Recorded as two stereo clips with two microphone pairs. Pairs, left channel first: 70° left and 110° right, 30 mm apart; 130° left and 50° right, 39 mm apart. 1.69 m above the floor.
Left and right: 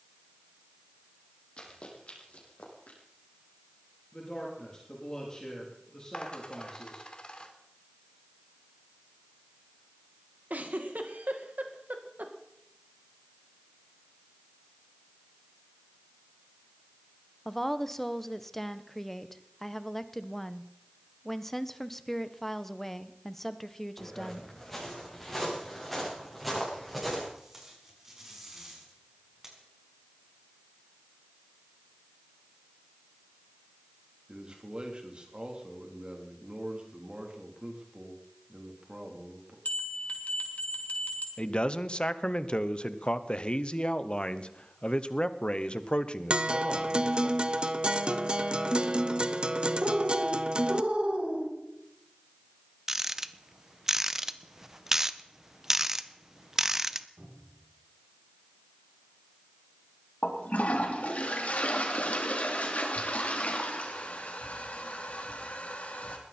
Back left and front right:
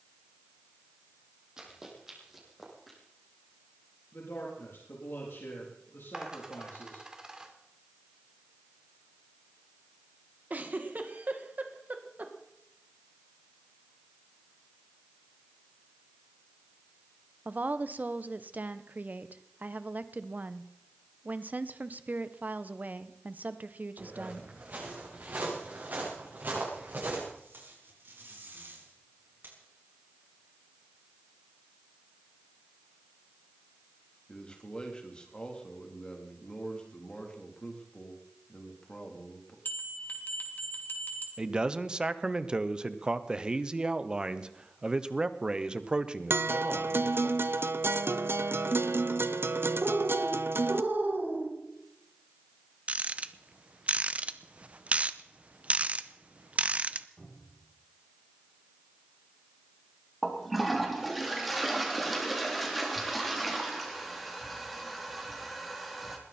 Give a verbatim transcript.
The darkness, the bloodshed, the sacrifices. Of all the souls that stand create, I have elected one, when sense from spirit files away and subterfuge is done. It is fallacious also in that it ignores the marginal principle in the problem. A dozen Sacramentos had caught the hazy outlines of its rep rays approaching them.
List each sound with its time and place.
1.6 s running footsteps: 20° left, 4.5 m; by 3.0 s 40° left, 5.5 m
4.1 s a man speaking: 135° left, 3.5 m
6.1 s a dropped coin: 20° left, 2.5 m
10.5 s a giggle: 90° right, 1.9 m
17.4 s a woman speaking: 10° right, 1.1 m
24.0 s footsteps: 10° right, 7 m; by 27.2 s 20° right, 8 m
27.4 s tape being pulled: 35° right, 5 m
34.3 s a man speaking: 165° right, 3.5 m
39.6 s a bell: 95° left, 2.5 m
41.4 s a man speaking: 15° left, 0.9 m
46.3 s a guitar: 55° right, 0.8 m
49.8 s a bird: 70° right, 3 m
52.9 s a rattle: 50° right, 0.7 m
57.2 s a cupboard door: 110° right, 7.5 m
60.2 s a toilet flushing: 40° left, 3 m